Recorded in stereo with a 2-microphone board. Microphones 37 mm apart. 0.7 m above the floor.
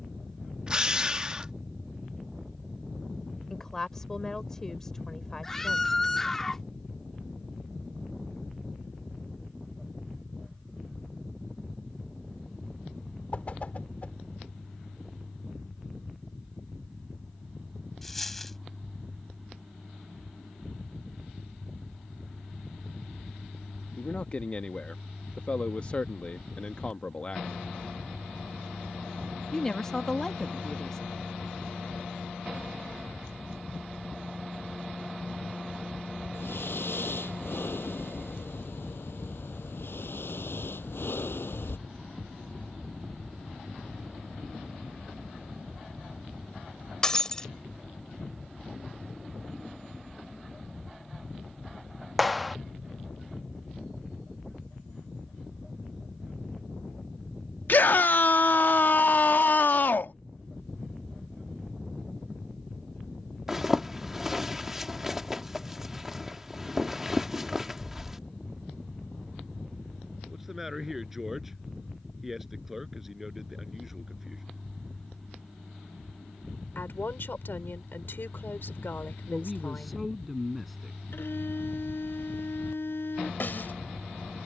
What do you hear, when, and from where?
0.7 s a drill: 20° right (ahead or behind)
3.5 s a woman speaking: 10° left (ahead or behind)
5.4 s a scream: 15° left (ahead or behind)
13.3 s a whoosh: 40° left (ahead or behind)
18.0 s a dropped coin: 10° left (ahead or behind)
24.0 s a man speaking: 35° left (ahead or behind)
29.5 s a woman speaking: 20° left (ahead or behind)
36.3 s breathing: 75° left (ahead or behind)
47.0 s breaking glass: 15° left (ahead or behind)
52.2 s a clap: centre (ahead or behind)
57.7 s a scream: 55° left (ahead or behind)
63.5 s a zipper: 10° right (ahead or behind)
70.3 s a man speaking: 5° right (ahead or behind)
76.8 s a woman speaking: 60° left (ahead or behind)
79.3 s a man speaking: 5° right (ahead or behind)
81.1 s a violin: 75° left (ahead or behind)
83.4 s a snare drum: 60° left (ahead or behind)